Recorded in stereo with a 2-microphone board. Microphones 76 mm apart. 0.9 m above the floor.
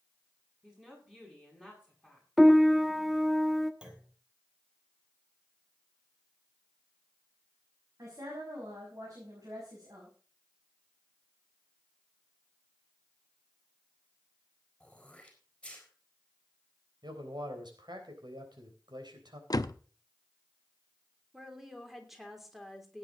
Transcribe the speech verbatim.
He's no beauty, and that's a fact. I sat on a log watching him dress his elk. The open water was practically up to the glacier top, where Leo had chastised the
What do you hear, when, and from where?
0.6 s a woman speaking: 5° right (ahead or behind), 8 m
2.4 s a piano: centre (ahead or behind), 0.9 m
3.8 s a clunk: 10° right (ahead or behind), 2.5 m
8.0 s a woman speaking: 50° right (ahead or behind), 6 m
14.8 s throat clearing: 15° left (ahead or behind), 4 m
17.0 s a man speaking: 80° right, 3.5 m
19.5 s a door slam: 55° left (ahead or behind), 0.6 m
21.3 s a woman speaking: centre (ahead or behind), 3 m